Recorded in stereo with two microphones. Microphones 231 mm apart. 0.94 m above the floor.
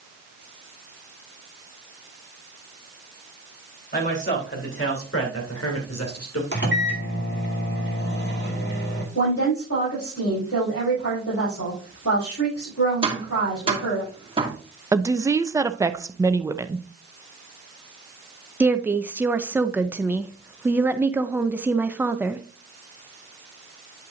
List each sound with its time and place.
3.9 s a man speaking: 45° left (ahead or behind), 3.5 m; by 6.4 s 85° left, 2.5 m
6.5 s a microwave: 45° left (ahead or behind), 1.9 m
9.2 s a woman speaking: 80° left, 5.5 m
13.0 s tapping: 20° right (ahead or behind), 1.9 m
14.9 s a woman speaking: 15° right (ahead or behind), 0.5 m
18.6 s a woman speaking: 10° right (ahead or behind), 0.5 m